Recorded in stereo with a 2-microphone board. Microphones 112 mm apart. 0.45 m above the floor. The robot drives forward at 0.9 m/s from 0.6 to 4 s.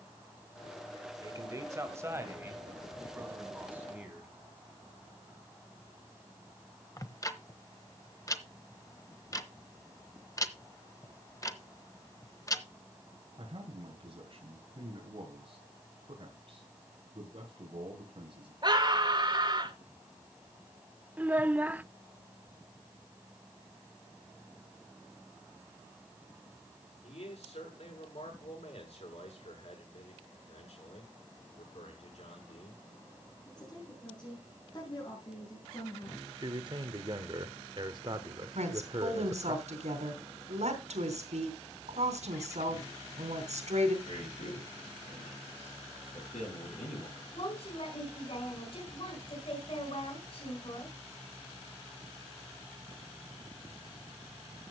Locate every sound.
1.2 s a man speaking: 30° right (ahead or behind), 1.8 m; by 4.3 s 15° right (ahead or behind), 4 m
7.0 s ticking: 30° left (ahead or behind), 1.0 m
13.4 s a man speaking: 45° right (ahead or behind), 3.5 m
18.6 s a scream: 40° right (ahead or behind), 1.8 m
21.2 s a child speaking: 15° right (ahead or behind), 0.5 m
27.0 s a man speaking: 65° left (ahead or behind), 7 m
33.5 s a woman speaking: 40° left (ahead or behind), 5 m
36.4 s a man speaking: 40° right (ahead or behind), 0.9 m
38.5 s a woman speaking: 75° right (ahead or behind), 3.5 m
44.0 s a man speaking: 65° left (ahead or behind), 8.5 m
47.3 s a woman speaking: 55° left (ahead or behind), 4.5 m